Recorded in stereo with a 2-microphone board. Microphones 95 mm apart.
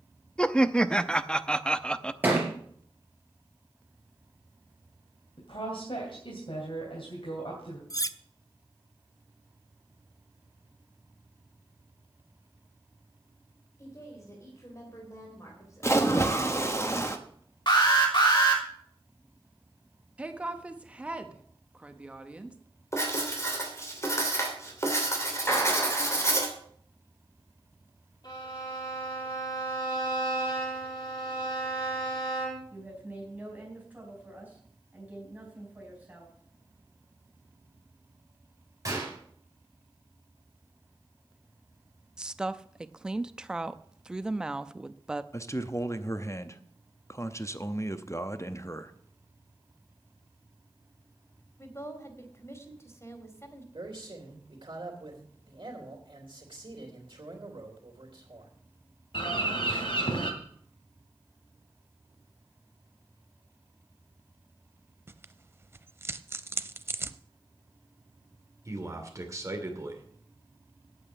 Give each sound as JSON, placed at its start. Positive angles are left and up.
{"t": 0.4, "sound": "laughter", "side_deg": 10, "distance_m": 0.6}
{"t": 2.2, "sound": "a thud", "side_deg": -20, "distance_m": 3.5}
{"t": 5.4, "sound": "a woman speaking", "side_deg": 65, "distance_m": 3.0}
{"t": 7.9, "sound": "cutlery clinking", "side_deg": 35, "distance_m": 0.5}
{"t": 13.8, "sound": "a woman speaking", "side_deg": 35, "distance_m": 3.5}
{"t": 15.8, "sound": "a splash", "side_deg": 30, "distance_m": 1.1}
{"t": 17.7, "sound": "an alarm", "side_deg": 55, "distance_m": 3.0}
{"t": 20.2, "sound": "a woman speaking", "side_deg": -10, "distance_m": 1.0}
{"t": 22.9, "sound": "writing", "side_deg": 30, "distance_m": 3.0}
{"t": 25.5, "sound": "a clap", "side_deg": 25, "distance_m": 4.0}
{"t": 28.2, "sound": "a violin", "side_deg": 45, "distance_m": 6.5}
{"t": 32.7, "sound": "a woman speaking", "side_deg": -20, "distance_m": 5.0}
{"t": 38.9, "sound": "a gunshot", "side_deg": -40, "distance_m": 5.0}
{"t": 42.2, "sound": "a woman speaking", "side_deg": -5, "distance_m": 0.5}
{"t": 45.3, "sound": "a man speaking", "side_deg": 30, "distance_m": 0.7}
{"t": 51.6, "sound": "a woman speaking", "side_deg": 30, "distance_m": 2.0}
{"t": 53.7, "sound": "a man speaking", "side_deg": -65, "distance_m": 3.0}
{"t": 59.1, "sound": "a bird", "side_deg": 60, "distance_m": 2.0}
{"t": 65.1, "sound": "tearing paper", "side_deg": -25, "distance_m": 0.5}
{"t": 68.7, "sound": "a man speaking", "side_deg": -35, "distance_m": 2.5}